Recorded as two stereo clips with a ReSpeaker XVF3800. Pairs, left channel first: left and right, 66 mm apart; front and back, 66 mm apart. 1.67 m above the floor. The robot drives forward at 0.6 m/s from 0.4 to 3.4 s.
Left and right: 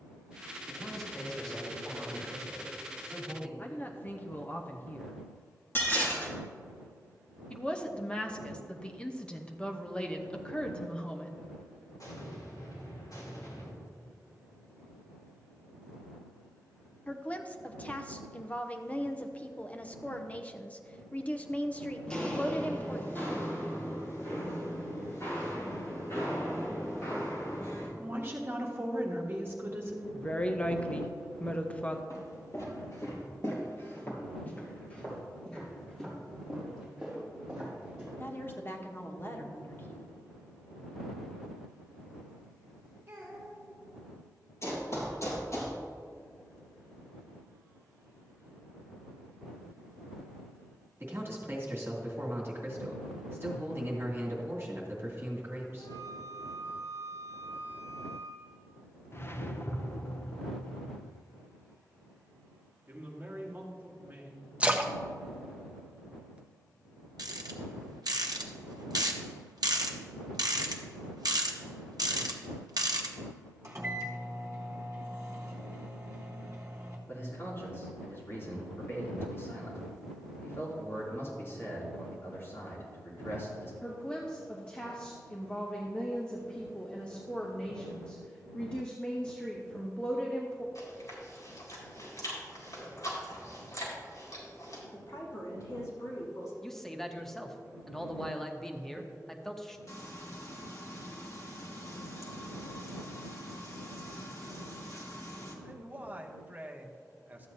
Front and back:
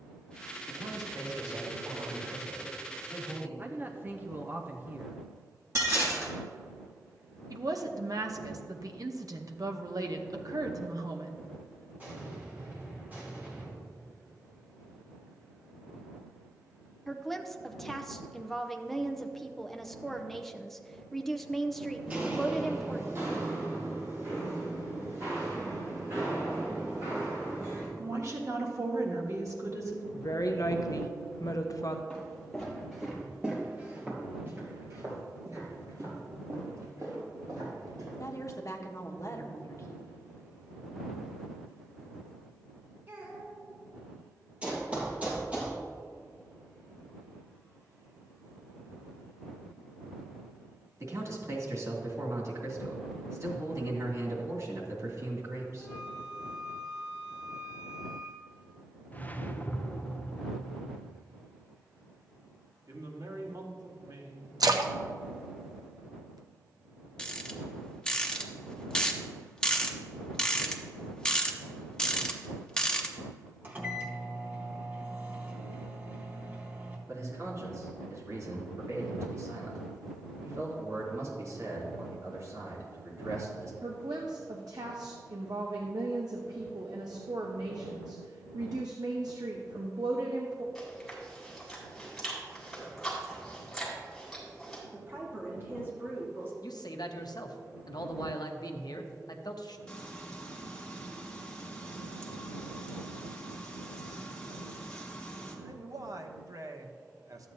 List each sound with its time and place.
0.7 s a man speaking: 170° left, 3 m; by 3.5 s 175° left, 4.5 m
3.6 s a man speaking: 140° left, 0.5 m
5.8 s dishes clattering: 145° left, 2.0 m
7.5 s a woman speaking: 165° left, 0.8 m
12.0 s an explosion: 115° left, 3 m
17.1 s a woman speaking: 80° left, 0.6 m
22.1 s footsteps: 155° left, 1.8 m; by 27.9 s 135° left, 9.5 m
28.0 s a woman speaking: 140° right, 1.6 m
30.1 s a woman speaking: 20° left, 0.6 m
32.1 s footsteps: 80° left, 3 m; by 38.1 s 165° right, 5 m
38.2 s a woman speaking: 35° left, 1.0 m
43.1 s a child speaking: 150° right, 2 m
44.6 s running footsteps: 115° left, 2.5 m
51.0 s a man speaking: 145° right, 2.5 m
55.8 s a flute: 110° left, 2 m
59.1 s a whoosh: 55° left, 0.6 m
62.9 s a man speaking: 150° right, 1.5 m
64.6 s a splash: 160° right, 0.7 m
67.2 s a rattle: 75° right, 0.8 m
73.6 s a microwave: 125° right, 1.5 m
77.1 s a man speaking: 140° left, 3 m
83.8 s a woman speaking: 165° left, 0.9 m
90.8 s chewing: 85° left, 3 m
94.9 s a woman speaking: 125° left, 2.5 m
96.6 s a man speaking: 5° left, 0.8 m
99.9 s frying: 70° left, 1.3 m
105.7 s a man speaking: 150° right, 0.8 m